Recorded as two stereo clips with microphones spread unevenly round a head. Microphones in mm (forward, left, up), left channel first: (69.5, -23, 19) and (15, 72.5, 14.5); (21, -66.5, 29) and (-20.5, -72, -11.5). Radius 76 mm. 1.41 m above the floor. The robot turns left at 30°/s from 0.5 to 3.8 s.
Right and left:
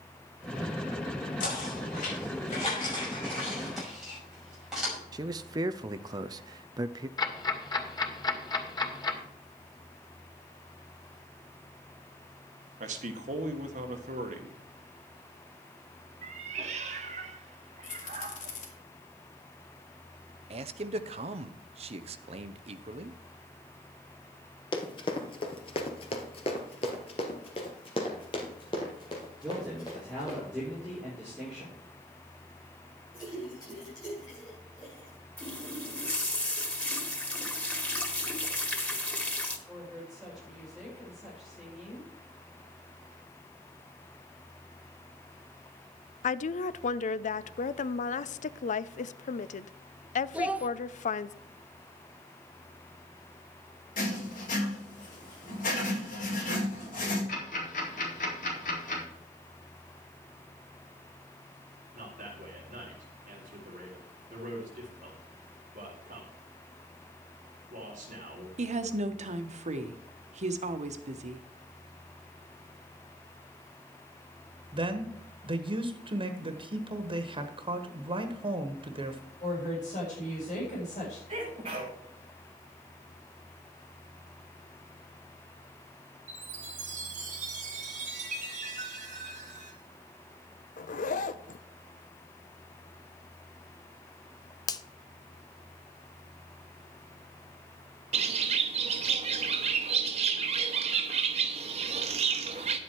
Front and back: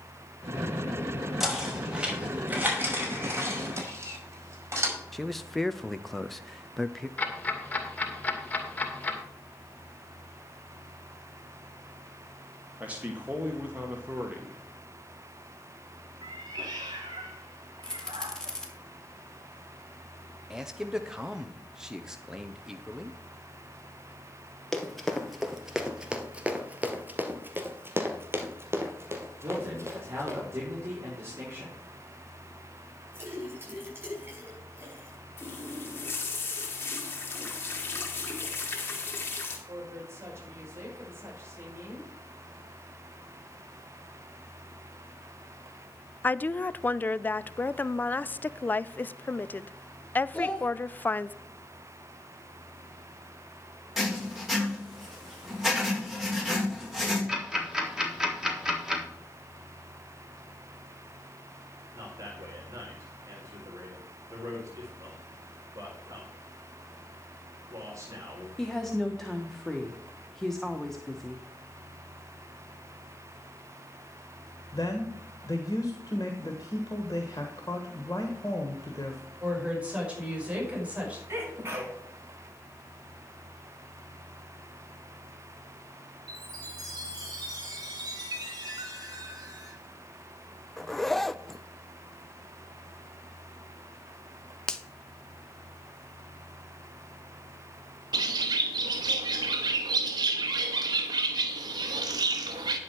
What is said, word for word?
She was fearfully close, but pe I speak wholly without authority. Ask him to come, she exclaimed eagerly. Wilton, a town of dignity and distinction. Or with such music and such singing. I do not wonder that where the monastic life is permitted, every order finds not that way at night, answered the raven. The road is difficult, but come. Lost now. He has no time free. He is always busy. Then they used to make the people they had caught ride home to their... Or heard such music and such...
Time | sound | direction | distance
1.4 | knocking | 80° right | 5.5 m
5.1 | a man speaking | 160° left | 0.5 m
7.2 | ticking | 10° right | 2.5 m
12.8 | a man speaking | 140° left | 1.6 m
16.2 | a cat meowing | 130° left | 1.2 m
17.8 | a rattle | 65° right | 3.5 m
20.5 | a man speaking | 145° left | 0.7 m
24.7 | running footsteps | 25° right | 2.5 m
29.4 | a man speaking | 150° right | 6 m
33.1 | a splash | 125° right | 6.5 m
35.4 | a running tap | 15° left | 2.5 m
39.7 | a woman speaking | 150° right | 5.5 m
46.2 | a woman speaking | 45° right | 0.6 m
50.3 | a child speaking | 40° left | 1.1 m
54.0 | writing | 95° right | 6 m
57.3 | ticking | 100° right | 3.5 m
61.9 | a man speaking | 165° left | 4 m
68.6 | a woman speaking | 100° left | 1.2 m
74.7 | a man speaking | 75° left | 1.4 m
79.4 | a woman speaking | 110° right | 5 m
81.3 | a sneeze | 175° left | 4 m
86.3 | a chime | 155° left | 2.5 m
90.8 | a zipper | 60° right | 0.6 m
94.7 | a finger snap | 10° right | 0.7 m
98.1 | a bird | 150° left | 0.9 m